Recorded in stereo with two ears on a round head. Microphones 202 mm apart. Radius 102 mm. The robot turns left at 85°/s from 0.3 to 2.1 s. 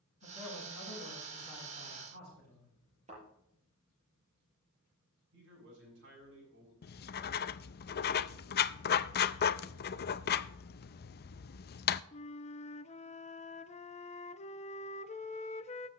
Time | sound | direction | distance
0.2 | a man speaking | 105° left | 8 m
3.1 | a thud | 30° right (ahead or behind) | 7.5 m
5.3 | a man speaking | 55° right (ahead or behind) | 7 m
6.8 | writing | 45° left (ahead or behind) | 0.5 m
12.1 | a flute | 30° left (ahead or behind) | 0.7 m